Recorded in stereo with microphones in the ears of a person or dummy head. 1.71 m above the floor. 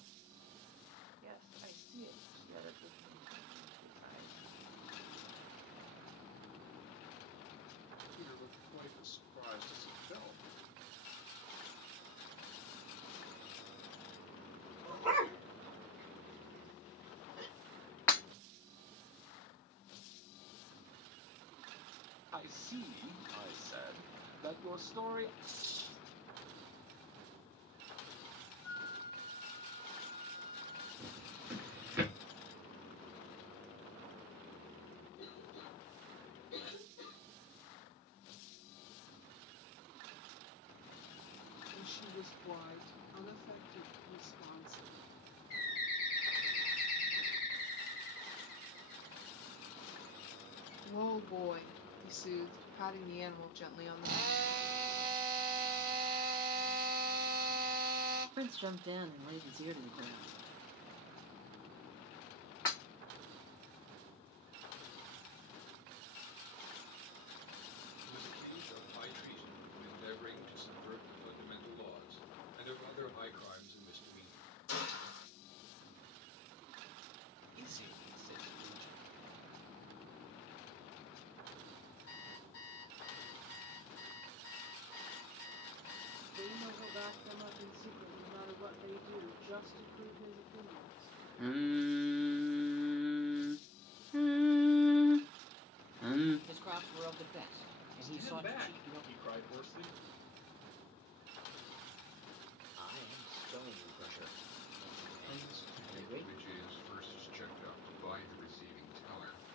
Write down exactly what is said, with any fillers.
Yes, I see it. The other person inside. Peter looked quite as surprised as himself. I see, I said, that your story... And she was bright, unaffected, responsive. Whoa, boy, he soothed, patting the animal gently on the back. Prince jumped down and laid his ear to the ground. He was accused of high treason in endeavoring to subvert the fundamental laws, and of other high crimes and misdemeanors. Is it? Said Scrooge. They know he'll back them up in secret no matter what they do, just to prove his opinions. Hmm. Hmm. Hmm. His crops were of the best, and he sought back, to cheat no. He cried hoarsely. I am Stone Crusher. Enter and, Cleansed to and get the wages first checked up by the receiving teller.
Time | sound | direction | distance
1.2 | a woman speaking | 50° right (ahead or behind) | 0.7 m
8.2 | a man speaking | 55° left (ahead or behind) | 1.1 m
14.8 | a dog barking | 5° right (ahead or behind) | 1.6 m
18.1 | breaking glass | 20° left (ahead or behind) | 1.4 m
22.3 | a man speaking | 20° right (ahead or behind) | 0.6 m
25.4 | a dropped coin | 15° right (ahead or behind) | 1.5 m
28.6 | a flute | 20° left (ahead or behind) | 1.2 m
31.0 | a drawer | 15° right (ahead or behind) | 2.5 m
35.2 | a cough | 80° left | 1.4 m
41.7 | a woman speaking | 55° left (ahead or behind) | 1.2 m
45.5 | a bird | 45° left (ahead or behind) | 1.5 m
50.9 | a woman speaking | 55° left (ahead or behind) | 0.8 m
54.0 | a drill | 50° right (ahead or behind) | 1.0 m
58.4 | a woman speaking | 30° right (ahead or behind) | 0.6 m
62.6 | breaking glass | 15° left (ahead or behind) | 2 m
68.1 | a man speaking | 45° left (ahead or behind) | 2.5 m
74.7 | a gunshot | 85° left | 1.8 m
77.5 | a man speaking | 75° right (ahead or behind) | 0.8 m
82.1 | an alarm clock | 60° left (ahead or behind) | 2.0 m
86.3 | a woman speaking | 25° right (ahead or behind) | 0.7 m
91.4 | singing | 5° right (ahead or behind) | 0.7 m
96.5 | a man speaking | 10° right (ahead or behind) | 0.5 m
98.0 | a man speaking | 55° left (ahead or behind) | 2.5 m
102.8 | a man speaking | 20° right (ahead or behind) | 1.2 m
105.3 | a man speaking | 50° left (ahead or behind) | 2.5 m